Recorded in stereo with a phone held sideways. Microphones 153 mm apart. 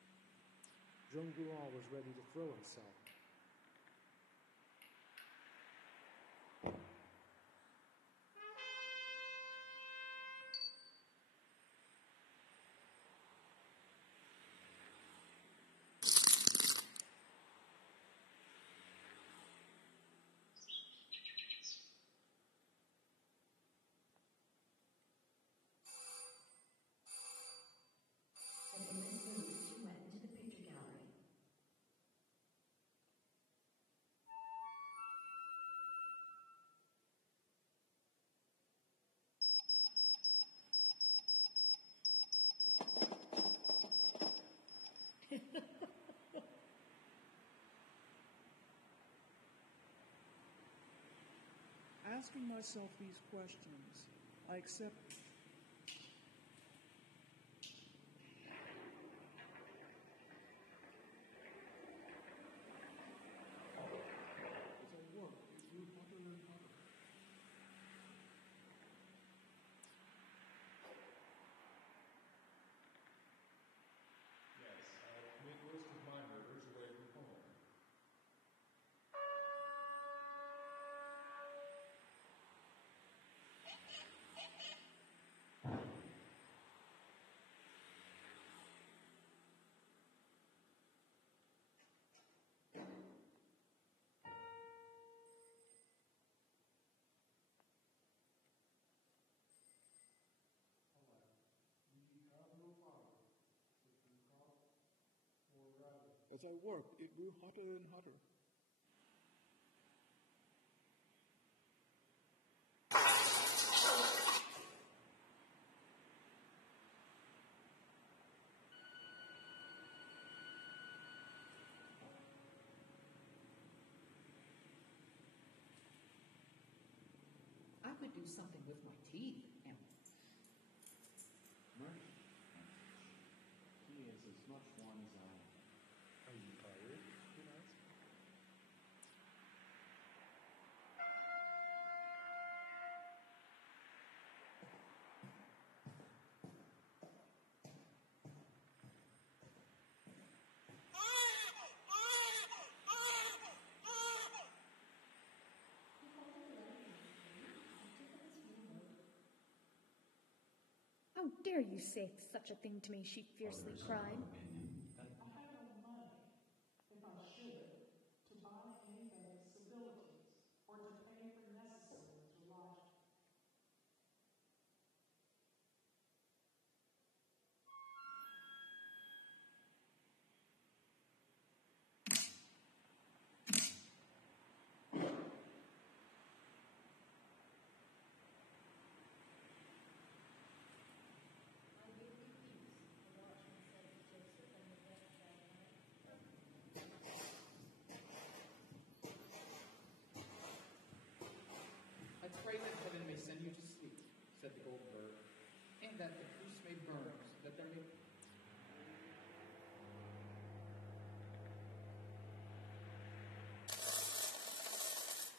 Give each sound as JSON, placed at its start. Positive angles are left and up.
{"t": 1.1, "sound": "a man speaking", "side_deg": -15, "distance_m": 1.0}
{"t": 3.1, "sound": "cutlery clinking", "side_deg": 60, "distance_m": 5.5}
{"t": 6.6, "sound": "knocking", "side_deg": -55, "distance_m": 0.7}
{"t": 8.3, "sound": "a trumpet", "side_deg": 60, "distance_m": 4.5}
{"t": 10.5, "sound": "a camera shutter", "side_deg": -5, "distance_m": 1.5}
{"t": 16.0, "sound": "a crack", "side_deg": -25, "distance_m": 0.5}
{"t": 20.6, "sound": "a bird", "side_deg": 55, "distance_m": 1.9}
{"t": 25.9, "sound": "a doorbell", "side_deg": 45, "distance_m": 5.5}
{"t": 28.7, "sound": "a woman speaking", "side_deg": -10, "distance_m": 9.5}
{"t": 34.3, "sound": "a flute", "side_deg": 70, "distance_m": 6.5}
{"t": 39.4, "sound": "an alarm clock", "side_deg": 45, "distance_m": 0.9}
{"t": 45.2, "sound": "a giggle", "side_deg": 65, "distance_m": 1.0}
{"t": 52.0, "sound": "a woman speaking", "side_deg": -75, "distance_m": 0.6}
{"t": 55.1, "sound": "a finger snap", "side_deg": 75, "distance_m": 8.5}
{"t": 58.2, "sound": "a toilet flushing", "side_deg": 75, "distance_m": 5.0}
{"t": 64.8, "sound": "a man speaking", "side_deg": 65, "distance_m": 2.5}
{"t": 70.8, "sound": "a whoosh", "side_deg": 25, "distance_m": 3.0}
{"t": 74.5, "sound": "a man speaking", "side_deg": 60, "distance_m": 7.0}
{"t": 79.1, "sound": "a trumpet", "side_deg": -10, "distance_m": 5.5}
{"t": 83.7, "sound": "a squeak", "side_deg": -15, "distance_m": 1.3}
{"t": 85.6, "sound": "a thud", "side_deg": 20, "distance_m": 4.5}
{"t": 91.8, "sound": "a door slam", "side_deg": 65, "distance_m": 7.0}
{"t": 94.2, "sound": "a piano", "side_deg": 65, "distance_m": 5.0}
{"t": 100.9, "sound": "a man speaking", "side_deg": 20, "distance_m": 9.5}
{"t": 106.3, "sound": "a man speaking", "side_deg": -55, "distance_m": 0.7}
{"t": 112.9, "sound": "dripping", "side_deg": 25, "distance_m": 1.3}
{"t": 114.5, "sound": "a gunshot", "side_deg": 55, "distance_m": 6.0}
{"t": 118.7, "sound": "a violin", "side_deg": 85, "distance_m": 3.0}
{"t": 122.0, "sound": "a guitar", "side_deg": 40, "distance_m": 8.5}
{"t": 127.8, "sound": "a woman speaking", "side_deg": 80, "distance_m": 2.5}
{"t": 129.9, "sound": "keys jangling", "side_deg": 85, "distance_m": 4.0}
{"t": 131.7, "sound": "a man speaking", "side_deg": 50, "distance_m": 2.0}
{"t": 136.3, "sound": "a man speaking", "side_deg": 10, "distance_m": 1.9}
{"t": 141.0, "sound": "a trumpet", "side_deg": 70, "distance_m": 8.0}
{"t": 144.6, "sound": "footsteps", "side_deg": 65, "distance_m": 3.5}
{"t": 150.9, "sound": "a baby crying", "side_deg": -35, "distance_m": 0.9}
{"t": 156.0, "sound": "a woman speaking", "side_deg": 45, "distance_m": 9.0}
{"t": 161.2, "sound": "a woman speaking", "side_deg": 75, "distance_m": 0.9}
{"t": 163.4, "sound": "a man speaking", "side_deg": -5, "distance_m": 8.0}
{"t": 165.2, "sound": "a woman speaking", "side_deg": -30, "distance_m": 6.0}
{"t": 171.9, "sound": "knocking", "side_deg": 60, "distance_m": 9.0}
{"t": 177.7, "sound": "a flute", "side_deg": 40, "distance_m": 6.0}
{"t": 182.1, "sound": "dripping", "side_deg": 15, "distance_m": 0.9}
{"t": 184.9, "sound": "a thud", "side_deg": 65, "distance_m": 3.5}
{"t": 191.8, "sound": "a woman speaking", "side_deg": 30, "distance_m": 8.0}
{"t": 196.0, "sound": "footsteps", "side_deg": 65, "distance_m": 4.0}
{"t": 202.2, "sound": "a man speaking", "side_deg": 70, "distance_m": 3.0}
{"t": 207.9, "sound": "a microwave", "side_deg": -15, "distance_m": 5.5}
{"t": 213.7, "sound": "frying", "side_deg": 30, "distance_m": 2.5}